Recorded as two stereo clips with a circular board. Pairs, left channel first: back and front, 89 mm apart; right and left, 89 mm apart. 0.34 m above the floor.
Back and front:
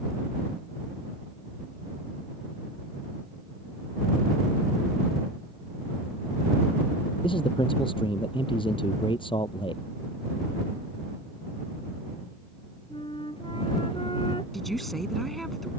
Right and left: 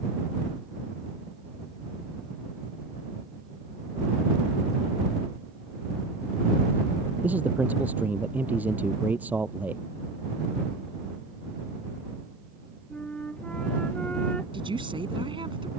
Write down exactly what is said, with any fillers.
This is the principal stream that empties into Great Salt Lake. Did you say that I have three?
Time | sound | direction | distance
7.2 | a man speaking | 160° left | ?
12.9 | a flute | 165° right | ?
14.5 | a woman speaking | 90° left | ?